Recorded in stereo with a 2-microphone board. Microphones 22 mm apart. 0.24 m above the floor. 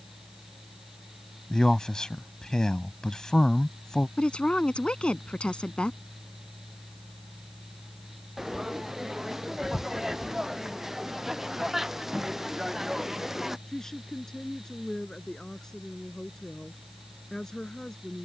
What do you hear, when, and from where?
1.5 s a man speaking: 35° left (ahead or behind)
4.2 s a woman speaking: 60° left (ahead or behind)
8.4 s frying: 15° right (ahead or behind)
13.7 s a woman speaking: 25° left (ahead or behind)